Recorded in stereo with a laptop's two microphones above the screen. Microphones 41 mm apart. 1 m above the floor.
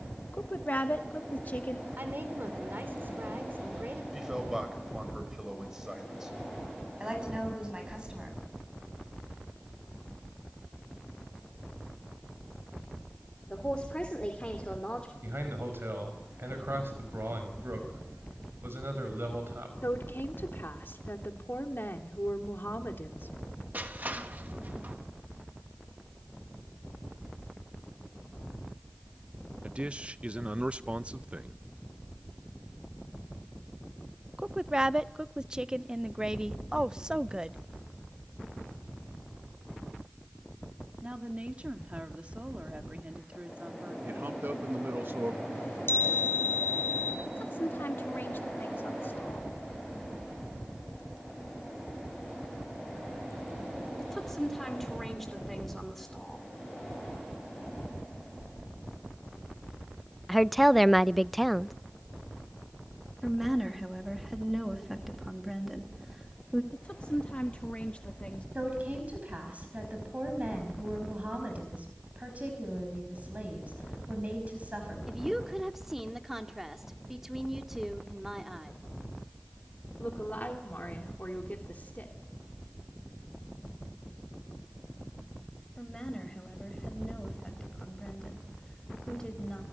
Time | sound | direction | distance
0.3 | a woman speaking | 45° left (ahead or behind) | 1.3 m
2.0 | a woman speaking | 55° right (ahead or behind) | 4 m
4.1 | a man speaking | 15° right (ahead or behind) | 6 m
7.0 | a woman speaking | 25° right (ahead or behind) | 8.5 m
13.5 | a man speaking | 30° left (ahead or behind) | 3 m
15.2 | a man speaking | 70° right (ahead or behind) | 6 m
19.8 | a woman speaking | 60° left (ahead or behind) | 3 m
23.7 | crushing | 45° right (ahead or behind) | 1.4 m
29.6 | a man speaking | 30° right (ahead or behind) | 0.5 m
34.4 | a woman speaking | 15° right (ahead or behind) | 0.6 m
41.0 | a woman speaking | 30° right (ahead or behind) | 2 m
44.0 | a man speaking | 60° right (ahead or behind) | 1.5 m
45.5 | a chime | 70° left (ahead or behind) | 4 m
47.2 | a woman speaking | 65° left (ahead or behind) | 1.8 m
54.0 | a woman speaking | 5° left (ahead or behind) | 2.5 m
60.3 | a woman speaking | 5° left (ahead or behind) | 0.6 m
63.2 | a woman speaking | 5° right (ahead or behind) | 1.9 m
66.7 | a woman speaking | 30° left (ahead or behind) | 1.4 m
68.5 | a woman speaking | 35° right (ahead or behind) | 5.5 m
75.1 | a woman speaking | 10° right (ahead or behind) | 2.5 m
80.0 | a woman speaking | 40° left (ahead or behind) | 2.5 m
85.8 | a woman speaking | 20° left (ahead or behind) | 5.5 m